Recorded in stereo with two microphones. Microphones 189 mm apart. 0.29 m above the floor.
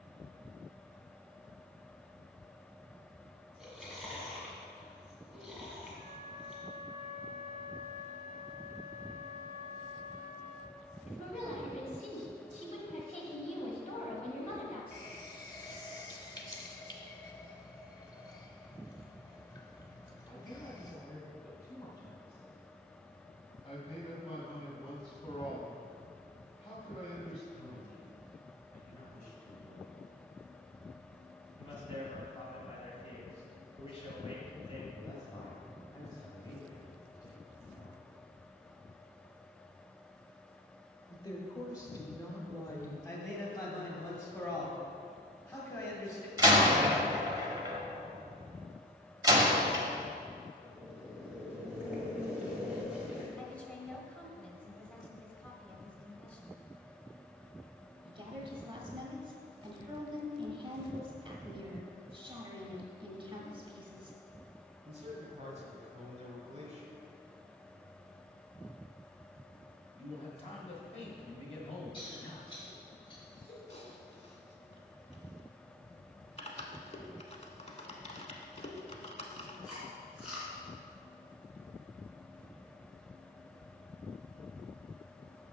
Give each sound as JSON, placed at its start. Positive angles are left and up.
{"t": 3.6, "sound": "chewing", "side_deg": 0, "distance_m": 1.7}
{"t": 6.0, "sound": "a flute", "side_deg": 45, "distance_m": 2.0}
{"t": 11.1, "sound": "a woman speaking", "side_deg": 45, "distance_m": 1.7}
{"t": 14.9, "sound": "a running tap", "side_deg": 20, "distance_m": 0.8}
{"t": 20.3, "sound": "a man speaking", "side_deg": 35, "distance_m": 1.8}
{"t": 23.6, "sound": "a man speaking", "side_deg": 35, "distance_m": 1.9}
{"t": 27.5, "sound": "a man speaking", "side_deg": 50, "distance_m": 2.0}
{"t": 31.6, "sound": "a man speaking", "side_deg": 35, "distance_m": 2.5}
{"t": 34.9, "sound": "a man speaking", "side_deg": 20, "distance_m": 1.3}
{"t": 41.1, "sound": "a woman speaking", "side_deg": 20, "distance_m": 1.1}
{"t": 43.0, "sound": "a man speaking", "side_deg": 15, "distance_m": 1.7}
{"t": 46.4, "sound": "a door slam", "side_deg": -20, "distance_m": 1.1}
{"t": 50.6, "sound": "boiling", "side_deg": -5, "distance_m": 1.9}
{"t": 53.4, "sound": "a woman speaking", "side_deg": 5, "distance_m": 1.0}
{"t": 58.0, "sound": "a woman speaking", "side_deg": -25, "distance_m": 1.2}
{"t": 64.8, "sound": "a man speaking", "side_deg": -35, "distance_m": 1.5}
{"t": 70.0, "sound": "a man speaking", "side_deg": 40, "distance_m": 1.6}
{"t": 71.9, "sound": "a cough", "side_deg": 30, "distance_m": 1.3}
{"t": 73.7, "sound": "typing on a keyboard", "side_deg": 35, "distance_m": 0.8}
{"t": 79.7, "sound": "chewing", "side_deg": -5, "distance_m": 3.0}